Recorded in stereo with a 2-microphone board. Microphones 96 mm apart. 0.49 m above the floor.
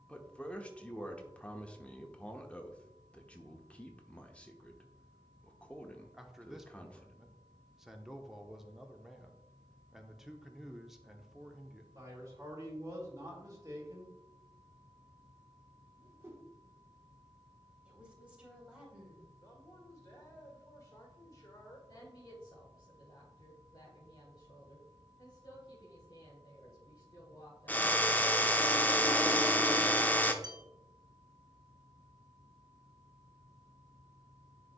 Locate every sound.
0.1 s a man speaking: 15° left (ahead or behind), 0.8 m
6.1 s a man speaking: 5° right (ahead or behind), 0.7 m
11.9 s a man speaking: 35° right (ahead or behind), 2.5 m
16.0 s a whoosh: 25° right (ahead or behind), 1.5 m
17.9 s a woman speaking: 15° right (ahead or behind), 3.5 m
19.4 s a man speaking: 35° left (ahead or behind), 1.9 m
21.9 s a woman speaking: 50° left (ahead or behind), 1.8 m
27.7 s a drill: 20° left (ahead or behind), 0.5 m
30.4 s a bell: 45° right (ahead or behind), 0.5 m